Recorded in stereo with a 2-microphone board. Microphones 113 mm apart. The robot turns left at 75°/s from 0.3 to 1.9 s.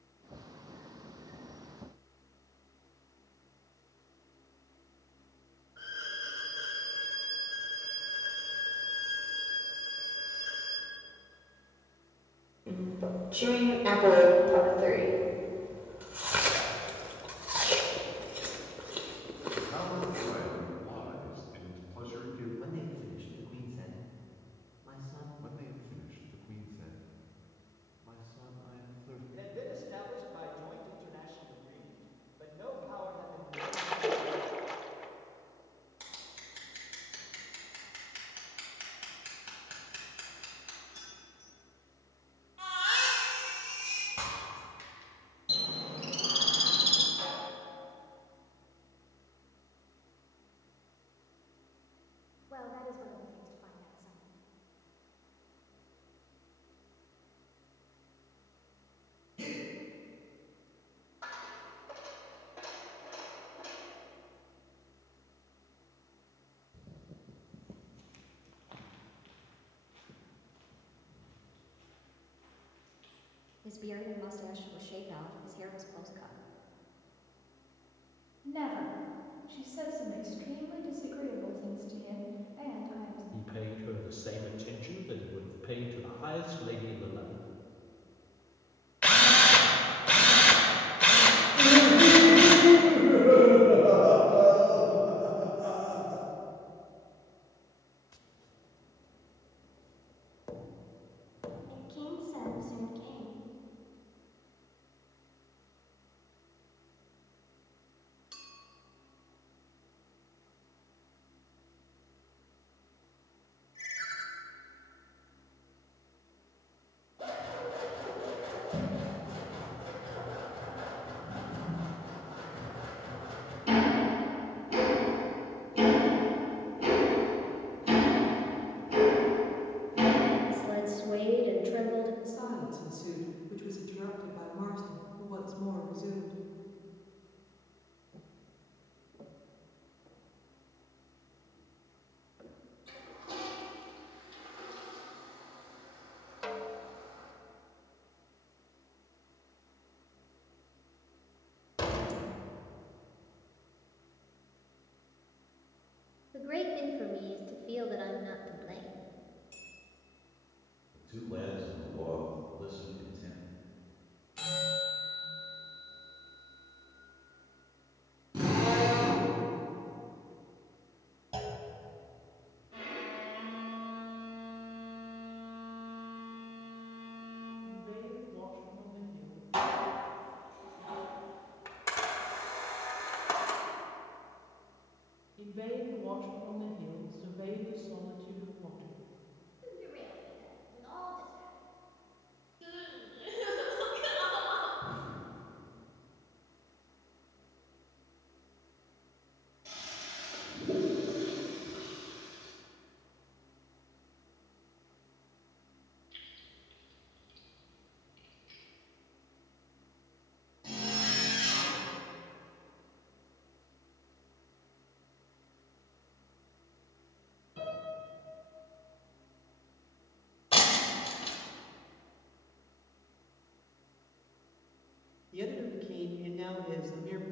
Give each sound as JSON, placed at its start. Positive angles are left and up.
{"t": 5.8, "sound": "a violin", "side_deg": -30, "distance_m": 0.7}
{"t": 12.7, "sound": "chewing", "side_deg": -15, "distance_m": 0.7}
{"t": 19.5, "sound": "a man speaking", "side_deg": 15, "distance_m": 1.8}
{"t": 22.6, "sound": "a man speaking", "side_deg": -20, "distance_m": 1.2}
{"t": 25.4, "sound": "a man speaking", "side_deg": -15, "distance_m": 0.9}
{"t": 29.3, "sound": "a man speaking", "side_deg": -30, "distance_m": 1.4}
{"t": 33.5, "sound": "a splash", "side_deg": 0, "distance_m": 0.5}
{"t": 36.0, "sound": "scissors", "side_deg": -20, "distance_m": 1.8}
{"t": 40.9, "sound": "keys jangling", "side_deg": -30, "distance_m": 2.0}
{"t": 42.6, "sound": "a baby crying", "side_deg": -70, "distance_m": 1.7}
{"t": 44.2, "sound": "breaking glass", "side_deg": -25, "distance_m": 1.4}
{"t": 45.5, "sound": "a bird", "side_deg": -70, "distance_m": 0.9}
{"t": 47.2, "sound": "a snare drum", "side_deg": -55, "distance_m": 2.5}
{"t": 52.5, "sound": "a woman speaking", "side_deg": 25, "distance_m": 1.0}
{"t": 59.4, "sound": "a gasp", "side_deg": -65, "distance_m": 3.0}
{"t": 61.2, "sound": "a dropped coin", "side_deg": -15, "distance_m": 2.5}
{"t": 66.7, "sound": "footsteps", "side_deg": -35, "distance_m": 0.5}
{"t": 73.6, "sound": "a woman speaking", "side_deg": -35, "distance_m": 0.9}
{"t": 78.4, "sound": "a woman speaking", "side_deg": -40, "distance_m": 2.0}
{"t": 83.3, "sound": "a man speaking", "side_deg": 20, "distance_m": 1.0}
{"t": 89.0, "sound": "a drill", "side_deg": 10, "distance_m": 0.8}
{"t": 91.6, "sound": "laughter", "side_deg": -30, "distance_m": 1.7}
{"t": 98.1, "sound": "tapping", "side_deg": 35, "distance_m": 0.5}
{"t": 101.7, "sound": "a woman speaking", "side_deg": 45, "distance_m": 1.3}
{"t": 108.3, "sound": "a clink", "side_deg": -10, "distance_m": 1.1}
{"t": 113.8, "sound": "a ringtone", "side_deg": 40, "distance_m": 1.4}
{"t": 117.2, "sound": "scissors", "side_deg": -60, "distance_m": 2.0}
{"t": 123.7, "sound": "ticking", "side_deg": -75, "distance_m": 1.5}
{"t": 130.5, "sound": "a woman speaking", "side_deg": -55, "distance_m": 1.2}
{"t": 132.2, "sound": "a woman speaking", "side_deg": 40, "distance_m": 1.4}
{"t": 138.1, "sound": "footsteps", "side_deg": -60, "distance_m": 0.8}
{"t": 142.9, "sound": "a toilet flushing", "side_deg": -50, "distance_m": 1.0}
{"t": 146.4, "sound": "a snare drum", "side_deg": 5, "distance_m": 0.5}
{"t": 151.8, "sound": "a door slam", "side_deg": 40, "distance_m": 0.8}
{"t": 156.3, "sound": "a woman speaking", "side_deg": -15, "distance_m": 0.8}
{"t": 159.5, "sound": "a clink", "side_deg": 20, "distance_m": 1.8}
{"t": 160.9, "sound": "a man speaking", "side_deg": -15, "distance_m": 1.5}
{"t": 164.4, "sound": "a bell", "side_deg": 10, "distance_m": 1.3}
{"t": 168.3, "sound": "a drill", "side_deg": -45, "distance_m": 3.0}
{"t": 171.3, "sound": "a clunk", "side_deg": -60, "distance_m": 0.9}
{"t": 172.7, "sound": "a violin", "side_deg": -55, "distance_m": 2.0}
{"t": 177.7, "sound": "a woman speaking", "side_deg": -50, "distance_m": 1.6}
{"t": 179.5, "sound": "dishes clattering", "side_deg": -70, "distance_m": 2.0}
{"t": 181.7, "sound": "a camera shutter", "side_deg": 25, "distance_m": 0.9}
{"t": 185.4, "sound": "a woman speaking", "side_deg": -50, "distance_m": 1.3}
{"t": 189.6, "sound": "a woman speaking", "side_deg": -10, "distance_m": 3.0}
{"t": 192.6, "sound": "crying", "side_deg": -65, "distance_m": 1.6}
{"t": 194.8, "sound": "an explosion", "side_deg": -15, "distance_m": 2.5}
{"t": 199.7, "sound": "a toilet flushing", "side_deg": -25, "distance_m": 3.0}
{"t": 206.1, "sound": "keys jangling", "side_deg": -50, "distance_m": 1.5}
{"t": 210.6, "sound": "a zipper", "side_deg": -45, "distance_m": 2.5}
{"t": 217.6, "sound": "a piano", "side_deg": -80, "distance_m": 2.5}
{"t": 220.5, "sound": "breaking glass", "side_deg": 60, "distance_m": 0.9}
{"t": 225.3, "sound": "a man speaking", "side_deg": -10, "distance_m": 1.1}